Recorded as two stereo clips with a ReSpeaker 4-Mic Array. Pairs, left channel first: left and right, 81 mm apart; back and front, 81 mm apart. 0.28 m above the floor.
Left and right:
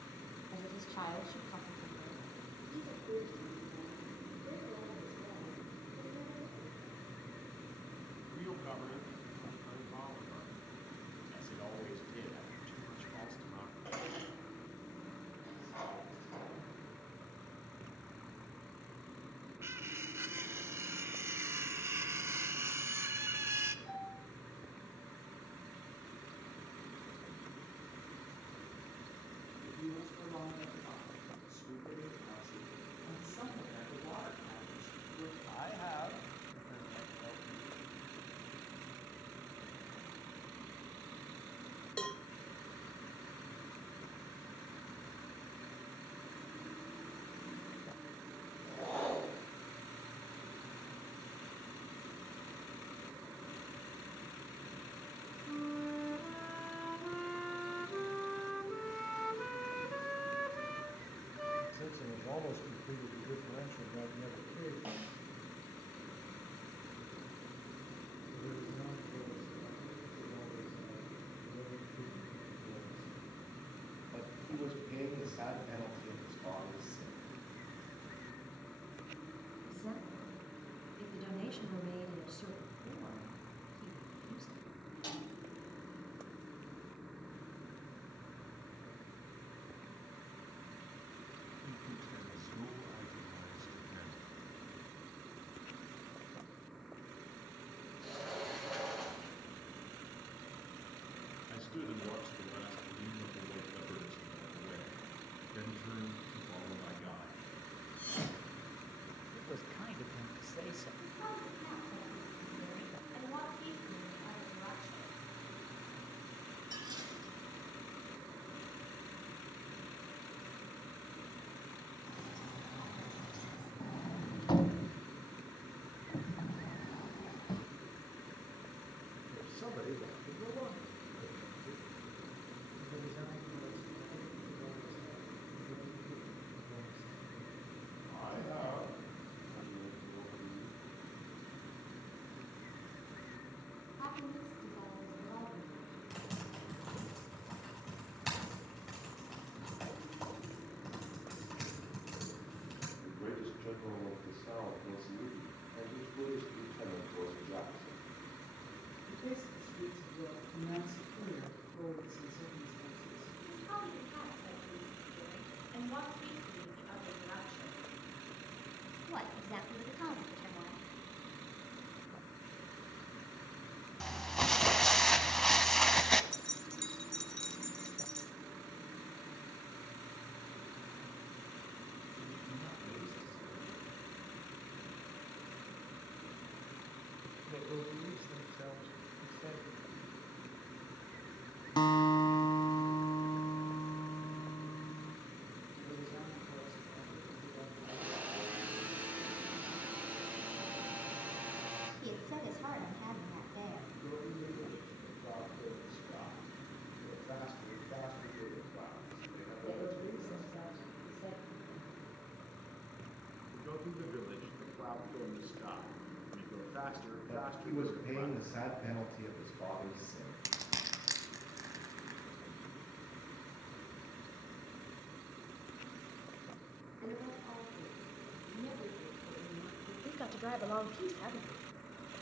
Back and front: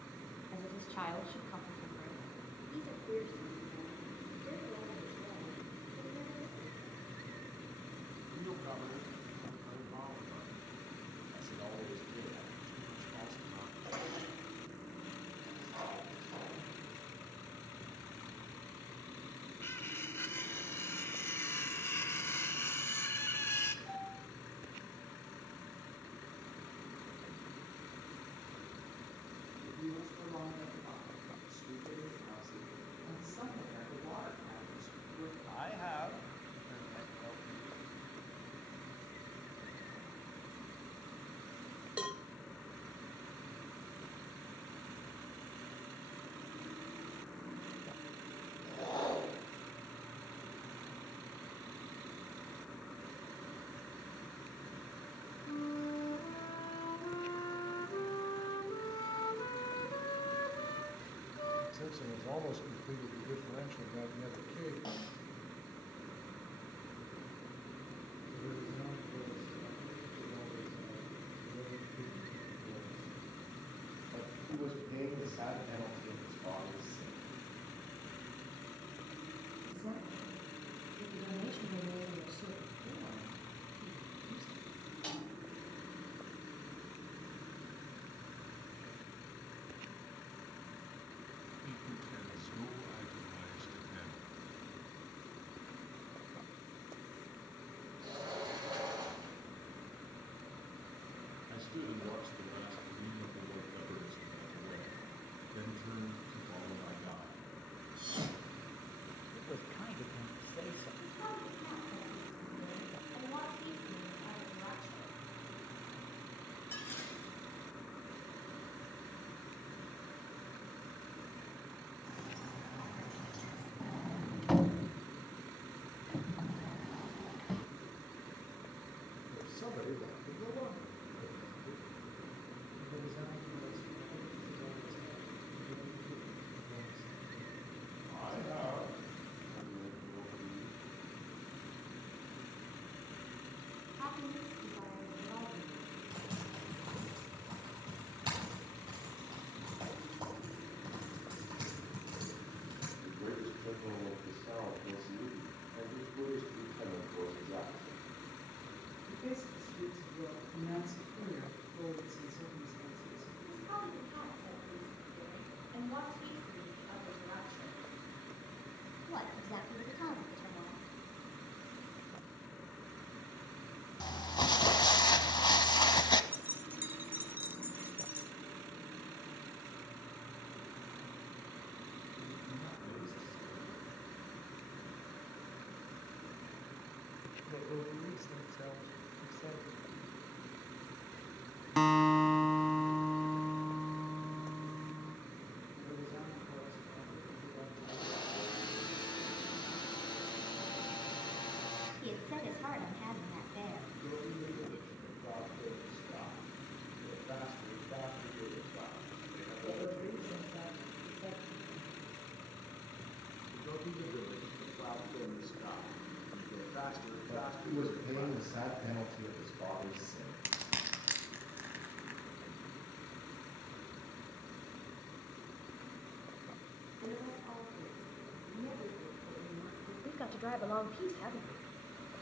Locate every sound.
0.5 s a woman speaking: 110° left, 2 m
2.7 s a woman speaking: 70° right, 3.5 m
8.3 s a man speaking: 15° left, 2 m
13.8 s a squeak: 30° left, 8.5 m
19.6 s cutlery clinking: 135° right, 0.7 m
23.9 s a piano: 85° left, 9 m
29.6 s a woman speaking: 35° left, 6.5 m
35.5 s a man speaking: 110° left, 1.3 m
42.0 s a cowbell: 45° left, 0.8 m
48.6 s a whoosh: 160° left, 3.5 m
55.5 s a flute: straight behind, 0.8 m
61.7 s a man speaking: 85° left, 1.4 m
64.8 s a snare drum: 160° right, 1.8 m
68.3 s a man speaking: 100° left, 4.5 m
74.1 s a man speaking: 15° right, 6 m
79.6 s a woman speaking: 10° left, 3 m
85.0 s a snare drum: 105° left, 10 m
91.7 s a man speaking: 90° right, 1.4 m
98.0 s a sliding door: straight ahead, 4 m
101.5 s a man speaking: 15° left, 3.5 m
108.0 s a thud: 20° left, 3.5 m
109.3 s a man speaking: 170° left, 0.9 m
111.0 s a woman speaking: 140° left, 8 m
116.7 s dishes clattering: 115° right, 3 m
122.0 s dripping: 95° left, 9.5 m
123.8 s a sliding door: 95° left, 0.8 m
129.3 s a man speaking: 165° left, 3 m
132.8 s a man speaking: 25° right, 4.5 m
138.1 s a man speaking: 75° left, 7.5 m
144.0 s a woman speaking: 85° left, 2.5 m
146.1 s typing on a keyboard: straight ahead, 7.5 m
153.0 s a man speaking: 20° left, 8.5 m
159.1 s a woman speaking: 85° left, 7 m
163.5 s a woman speaking: 15° left, 4.5 m
169.1 s a woman speaking: 170° left, 2.5 m
174.0 s crumpling: 175° left, 0.7 m
176.3 s keys jangling: 20° left, 0.6 m
182.2 s a man speaking: 160° left, 4 m
187.5 s a woman speaking: 155° right, 1.3 m
191.8 s a guitar: 90° left, 0.7 m
195.8 s a man speaking: 60° left, 8 m
197.8 s a blender: 160° right, 1.6 m
202.0 s a woman speaking: 65° right, 3 m
203.9 s a man speaking: 110° left, 5.5 m
209.6 s a woman speaking: 70° left, 7 m
213.5 s a man speaking: 160° right, 2.5 m
217.3 s a man speaking: 25° left, 4.5 m
220.4 s crushing: 60° right, 1.0 m
227.0 s a woman speaking: 35° right, 3.5 m
230.0 s a woman speaking: 160° left, 1.1 m